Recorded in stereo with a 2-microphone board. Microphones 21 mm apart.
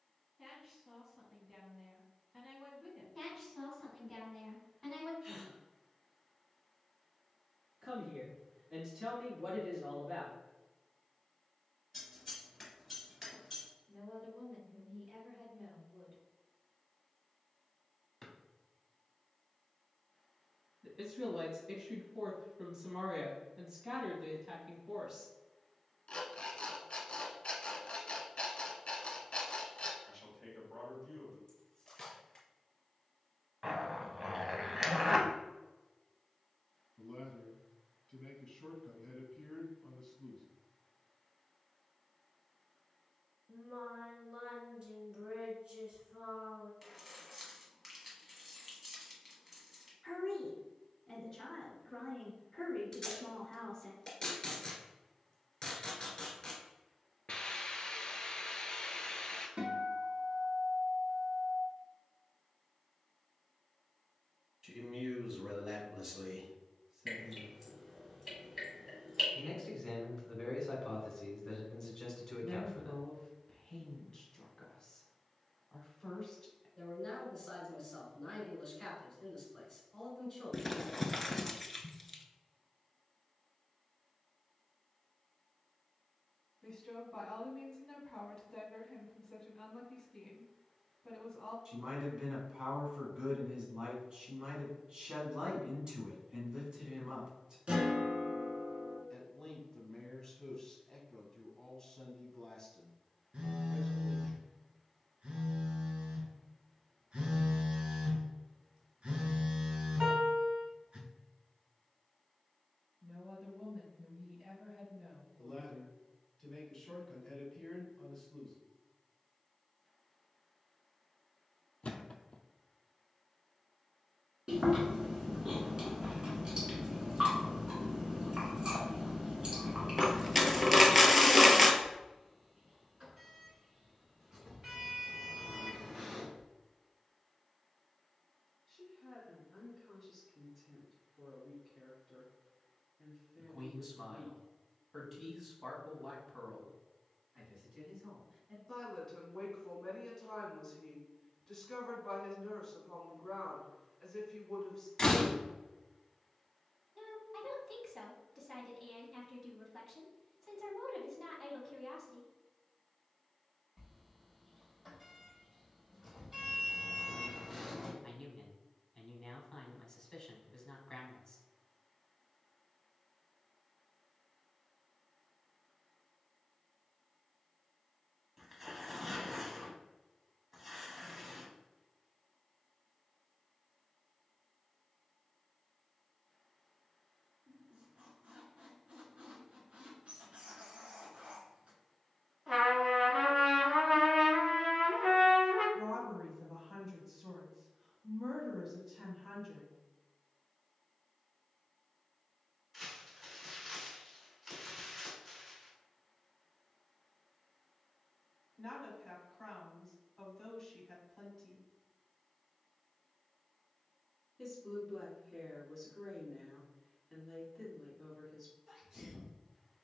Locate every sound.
0.4 s a woman speaking: 10° right (ahead or behind), 1.2 m
3.1 s a woman speaking: 5° left (ahead or behind), 1.8 m
5.2 s a gasp: 35° right (ahead or behind), 1.9 m
7.8 s a woman speaking: 25° right (ahead or behind), 1.8 m
11.9 s scissors: 5° right (ahead or behind), 1.7 m
13.9 s a woman speaking: 40° right (ahead or behind), 1.9 m
18.2 s a drawer: 30° left (ahead or behind), 0.8 m
20.8 s a woman speaking: 20° right (ahead or behind), 1.3 m
26.1 s an alarm clock: 60° left (ahead or behind), 0.9 m
30.1 s a man speaking: 10° right (ahead or behind), 1.7 m
31.5 s cutlery clinking: 35° left (ahead or behind), 1.3 m
33.6 s a zipper: 20° right (ahead or behind), 0.6 m
37.0 s a man speaking: 30° left (ahead or behind), 1.4 m
43.5 s singing: 45° right (ahead or behind), 1.3 m
46.8 s keys jangling: 10° right (ahead or behind), 1.1 m
50.0 s a woman speaking: 25° left (ahead or behind), 1.9 m
52.9 s tape being pulled: 25° left (ahead or behind), 1.7 m
57.3 s a hiss: 50° left (ahead or behind), 0.8 m
59.6 s a guitar: 50° right (ahead or behind), 1.2 m
64.6 s a man speaking: 20° right (ahead or behind), 1.1 m
67.1 s dripping: 10° right (ahead or behind), 1.6 m
69.3 s a man speaking: 20° left (ahead or behind), 1.6 m
72.4 s a woman speaking: 25° left (ahead or behind), 1.2 m
76.8 s a man speaking: 10° left (ahead or behind), 1.7 m
80.5 s crumpling: 10° left (ahead or behind), 0.5 m
86.6 s a woman speaking: 30° left (ahead or behind), 1.4 m
91.7 s a man speaking: 40° right (ahead or behind), 1.3 m
97.7 s a guitar: 60° right (ahead or behind), 1.2 m
99.1 s a man speaking: 25° left (ahead or behind), 1.0 m
103.3 s a phone buzzing: 60° right (ahead or behind), 0.9 m
110.0 s a piano: 40° right (ahead or behind), 1.8 m
113.0 s a woman speaking: 15° right (ahead or behind), 1.1 m
115.4 s a man speaking: 10° left (ahead or behind), 1.5 m
121.8 s a thud: 65° left (ahead or behind), 0.5 m
124.5 s chewing: 40° right (ahead or behind), 1.6 m
130.0 s a dropped coin: centre (ahead or behind), 0.6 m
131.8 s a sliding door: 30° right (ahead or behind), 2.0 m
136.4 s a sliding door: 15° right (ahead or behind), 1.1 m
138.7 s a woman speaking: 5° left (ahead or behind), 1.2 m
143.4 s a man speaking: 10° right (ahead or behind), 1.3 m
147.3 s a man speaking: 35° right (ahead or behind), 1.7 m
148.7 s a woman speaking: 15° left (ahead or behind), 1.6 m
155.0 s a door slam: 30° left (ahead or behind), 0.8 m
156.9 s a woman speaking: 5° right (ahead or behind), 1.0 m
163.8 s a sliding door: 10° right (ahead or behind), 1.6 m
168.0 s a man speaking: 25° left (ahead or behind), 1.1 m
178.4 s tearing paper: 15° right (ahead or behind), 0.9 m
187.5 s a squeak: 65° right (ahead or behind), 1.2 m
192.5 s a trumpet: 25° right (ahead or behind), 1.6 m
195.8 s a woman speaking: 10° right (ahead or behind), 1.0 m
202.7 s crumpling: 5° right (ahead or behind), 1.8 m
208.6 s a woman speaking: 10° left (ahead or behind), 1.4 m
214.4 s a woman speaking: 5° right (ahead or behind), 1.5 m
218.7 s a sneeze: 25° right (ahead or behind), 1.4 m